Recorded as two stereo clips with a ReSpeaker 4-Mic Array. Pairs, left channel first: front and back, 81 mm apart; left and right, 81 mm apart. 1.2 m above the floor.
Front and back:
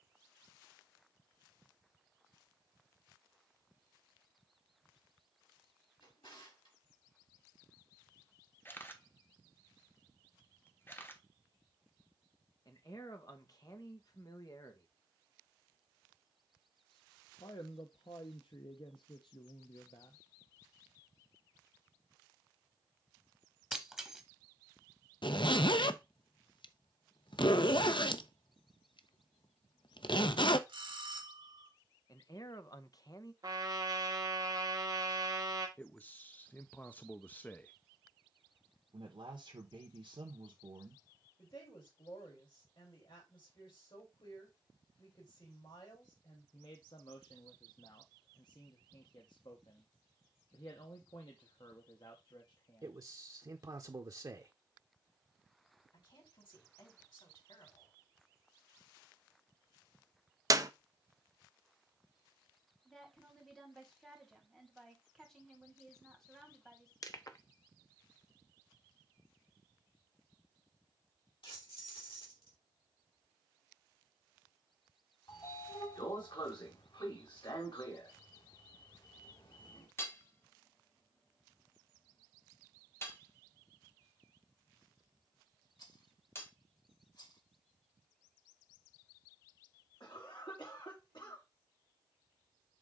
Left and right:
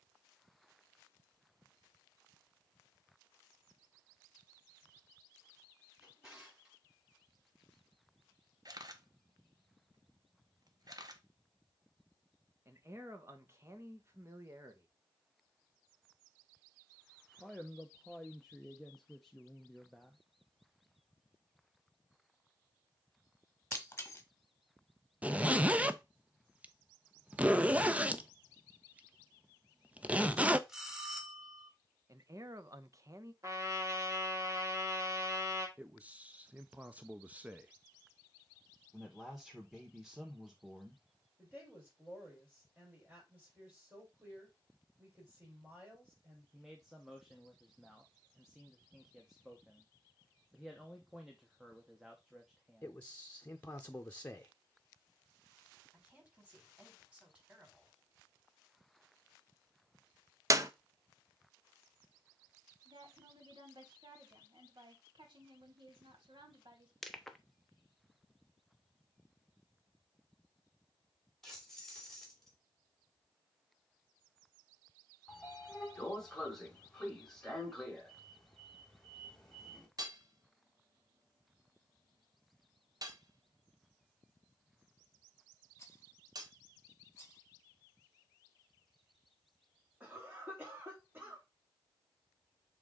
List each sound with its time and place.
6.0 s a drawer: 5° right, 5 m
8.7 s a camera shutter: 60° right, 0.9 m
12.7 s a man speaking: 35° right, 1.5 m
17.4 s a man speaking: straight ahead, 0.7 m
23.7 s breaking glass: 100° left, 1.2 m
25.2 s a zipper: 15° right, 0.5 m
30.7 s a bell: 175° right, 1.3 m
32.1 s a man speaking: 40° right, 0.7 m
33.4 s a trumpet: 140° right, 1.7 m
35.8 s a man speaking: 45° right, 0.6 m
38.9 s a man speaking: 175° right, 1.3 m
41.4 s a woman speaking: 20° right, 4.5 m
46.5 s a man speaking: 5° right, 1.1 m
52.8 s a man speaking: 155° left, 0.7 m
55.9 s a woman speaking: 15° right, 5.5 m
60.5 s a clap: 140° right, 0.6 m
62.9 s a woman speaking: 85° right, 2.5 m
67.0 s crushing: 5° left, 0.8 m
71.4 s keys jangling: 5° left, 2.5 m
75.3 s a sliding door: 5° left, 2 m
80.0 s hammering: 60° right, 1.4 m
85.8 s a rattle: 35° left, 1.3 m
90.0 s a cough: 20° right, 3.5 m